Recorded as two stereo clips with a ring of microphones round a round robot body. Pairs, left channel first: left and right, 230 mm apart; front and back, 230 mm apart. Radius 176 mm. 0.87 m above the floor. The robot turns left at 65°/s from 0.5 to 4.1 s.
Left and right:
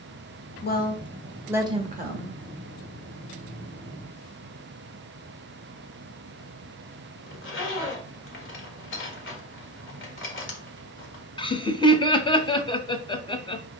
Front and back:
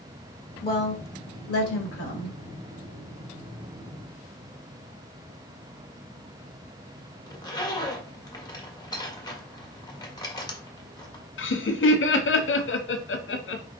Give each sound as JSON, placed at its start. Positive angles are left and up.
{"t": 0.6, "sound": "a woman speaking", "azimuth_deg": 50, "distance_m": 1.4}
{"t": 7.3, "sound": "a zipper", "azimuth_deg": 70, "distance_m": 1.6}
{"t": 11.4, "sound": "laughter", "azimuth_deg": 20, "distance_m": 1.1}